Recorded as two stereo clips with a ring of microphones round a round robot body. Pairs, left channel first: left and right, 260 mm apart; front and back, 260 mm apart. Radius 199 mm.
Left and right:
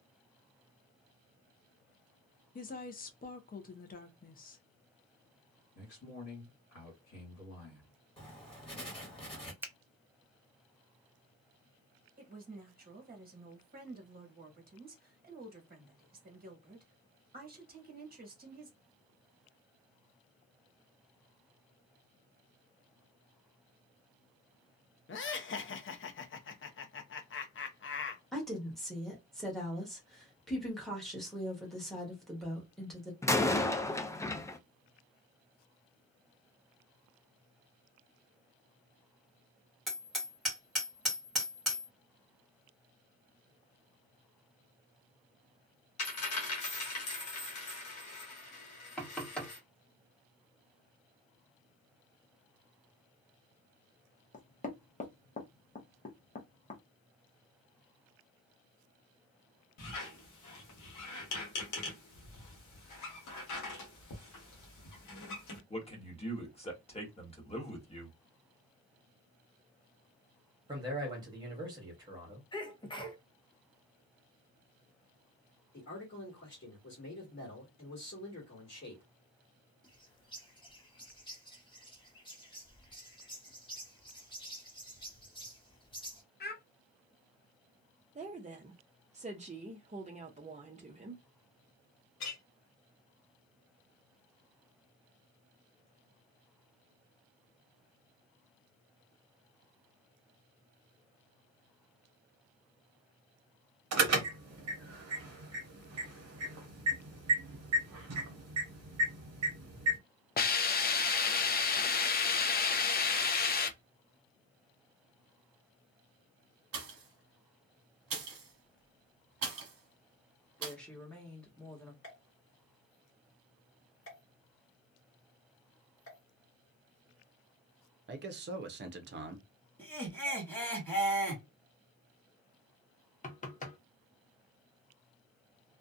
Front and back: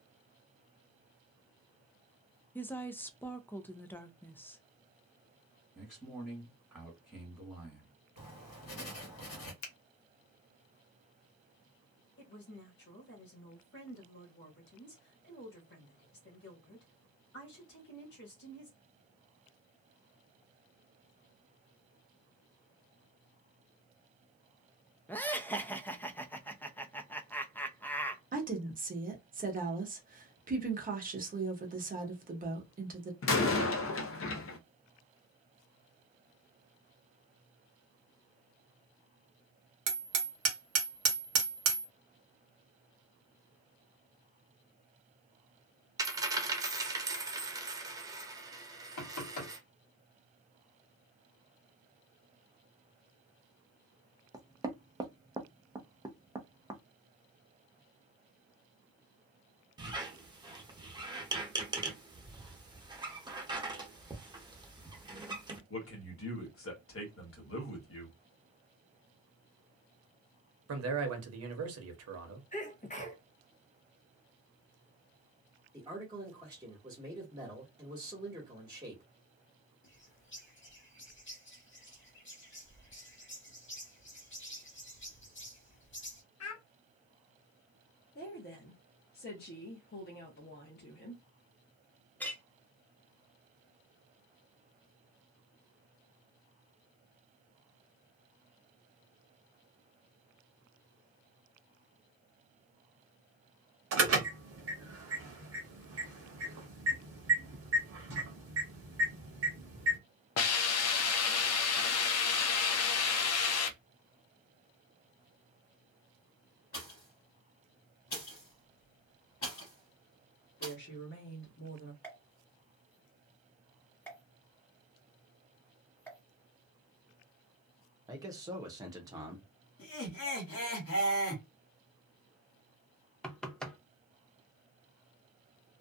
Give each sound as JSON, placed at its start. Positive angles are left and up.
{"t": 2.5, "sound": "a woman speaking", "azimuth_deg": 80, "distance_m": 0.6}
{"t": 5.8, "sound": "a man speaking", "azimuth_deg": 95, "distance_m": 1.6}
{"t": 8.2, "sound": "writing", "azimuth_deg": 20, "distance_m": 1.6}
{"t": 9.6, "sound": "a finger snap", "azimuth_deg": -5, "distance_m": 0.6}
{"t": 12.2, "sound": "a woman speaking", "azimuth_deg": -40, "distance_m": 1.3}
{"t": 25.1, "sound": "laughter", "azimuth_deg": 80, "distance_m": 0.6}
{"t": 28.3, "sound": "a woman speaking", "azimuth_deg": 180, "distance_m": 0.9}
{"t": 33.2, "sound": "a door slam", "azimuth_deg": 10, "distance_m": 0.6}
{"t": 39.9, "sound": "hammering", "azimuth_deg": 180, "distance_m": 0.9}
{"t": 46.0, "sound": "a dropped coin", "azimuth_deg": 105, "distance_m": 0.6}
{"t": 49.0, "sound": "knocking", "azimuth_deg": 5, "distance_m": 1.0}
{"t": 54.3, "sound": "knocking", "azimuth_deg": 115, "distance_m": 0.7}
{"t": 59.8, "sound": "a squeak", "azimuth_deg": 105, "distance_m": 1.1}
{"t": 65.7, "sound": "a man speaking", "azimuth_deg": 25, "distance_m": 1.4}
{"t": 70.7, "sound": "a man speaking", "azimuth_deg": -165, "distance_m": 0.8}
{"t": 72.5, "sound": "a sneeze", "azimuth_deg": 30, "distance_m": 0.9}
{"t": 75.7, "sound": "a man speaking", "azimuth_deg": 110, "distance_m": 1.4}
{"t": 79.8, "sound": "a bird", "azimuth_deg": 25, "distance_m": 1.5}
{"t": 86.4, "sound": "a child speaking", "azimuth_deg": 35, "distance_m": 0.7}
{"t": 88.2, "sound": "a woman speaking", "azimuth_deg": -30, "distance_m": 0.7}
{"t": 92.2, "sound": "a clink", "azimuth_deg": 85, "distance_m": 0.9}
{"t": 103.9, "sound": "an alarm", "azimuth_deg": -130, "distance_m": 0.6}
{"t": 110.4, "sound": "a hiss", "azimuth_deg": 30, "distance_m": 0.5}
{"t": 116.7, "sound": "a pop", "azimuth_deg": -70, "distance_m": 1.0}
{"t": 120.6, "sound": "a woman speaking", "azimuth_deg": 5, "distance_m": 1.4}
{"t": 122.0, "sound": "a pop", "azimuth_deg": 80, "distance_m": 1.5}
{"t": 128.1, "sound": "a man speaking", "azimuth_deg": -110, "distance_m": 0.5}
{"t": 129.8, "sound": "laughter", "azimuth_deg": 10, "distance_m": 1.7}
{"t": 133.2, "sound": "knocking", "azimuth_deg": 85, "distance_m": 0.7}